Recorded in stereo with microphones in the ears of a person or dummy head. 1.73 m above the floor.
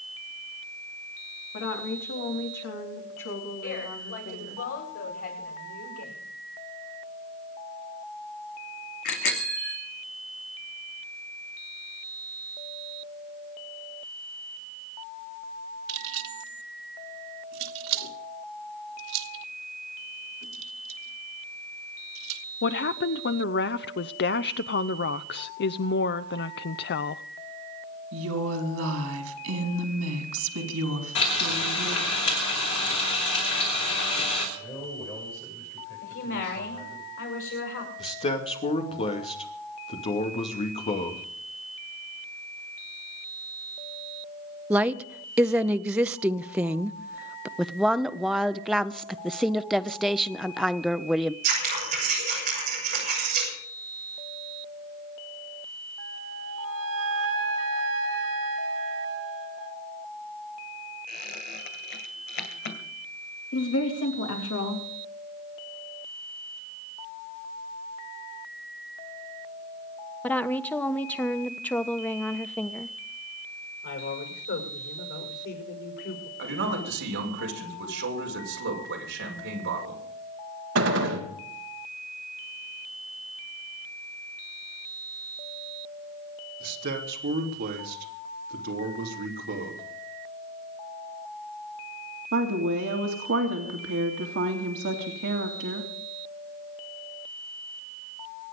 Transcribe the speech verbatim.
But Aunt Rachel only turned the betrothal ring on her finger. Eric collected the balls, so it heads in a new game. What happened when the raft was dashed upon the rocks is more than I can tell. You're live in the mix with your favorite. Well, well, said Mister Pickford. If you marry, I wish you a happy. The steps were replaced. The door was reclosed. Light is an existing thing, but with one wild glance at the scene of devastation and anger, William. It is very simple, after all. But Aunt Rachel only turned the betrothal ring on her finger. I have already spoken to him about receiving a new pupil. I do not like to see young Christians with shoulders that slope like a champagne bottle. The steps were replaced. The door was reclosed. By the way, I was quite unprepared to find him such a character.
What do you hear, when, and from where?
1.5 s a woman speaking: 65° left (ahead or behind), 3.5 m
3.6 s a woman speaking: 80° left, 8 m
9.1 s a bicycle bell: 60° left (ahead or behind), 2.5 m
15.9 s keys jangling: 60° right (ahead or behind), 2.0 m
22.6 s a woman speaking: 60° left (ahead or behind), 0.8 m
28.1 s a woman speaking: 75° right (ahead or behind), 3.5 m
31.1 s frying: 80° left, 5 m
34.6 s a man speaking: 10° left (ahead or behind), 6.5 m
36.0 s a woman speaking: 75° left (ahead or behind), 6.5 m
38.0 s a man speaking: 30° left (ahead or behind), 2.5 m
44.7 s a woman speaking: 5° right (ahead or behind), 0.7 m
47.6 s a woman speaking: centre (ahead or behind), 0.7 m
51.4 s scissors: 50° right (ahead or behind), 6.5 m
56.0 s a flute: 65° right (ahead or behind), 2.5 m
61.1 s a squeak: 40° left (ahead or behind), 2.5 m
63.5 s a woman speaking: 80° left, 3.5 m
70.2 s a woman speaking: 10° left (ahead or behind), 1.0 m
73.8 s a woman speaking: 75° left (ahead or behind), 6.5 m
76.4 s a man speaking: 70° right (ahead or behind), 5 m
80.8 s a gunshot: 75° right (ahead or behind), 2.5 m
86.6 s a man speaking: 55° right (ahead or behind), 3.5 m
92.3 s a woman speaking: 70° right (ahead or behind), 2 m